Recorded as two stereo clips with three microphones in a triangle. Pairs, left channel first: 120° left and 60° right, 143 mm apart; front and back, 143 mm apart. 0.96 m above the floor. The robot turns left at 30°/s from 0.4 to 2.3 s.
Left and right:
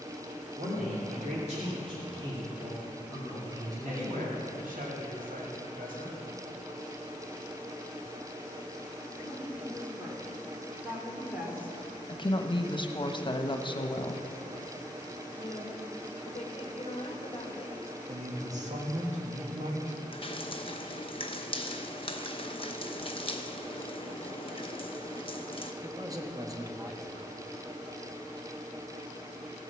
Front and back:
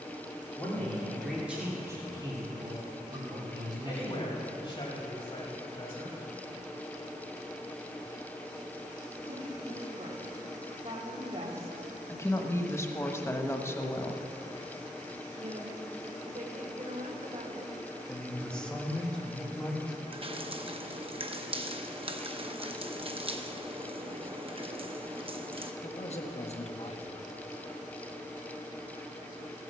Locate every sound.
0.6 s a man speaking: 70° right, 2.5 m; by 4.2 s 120° right, 2.5 m
3.8 s a man speaking: 55° right, 4 m
9.2 s a woman speaking: 140° right, 2.5 m
12.1 s a woman speaking: 70° left, 1.0 m
15.4 s a woman speaking: 160° left, 1.5 m
18.1 s a man speaking: 80° right, 1.8 m
20.1 s dripping: 150° left, 0.8 m
25.8 s a man speaking: 5° right, 1.1 m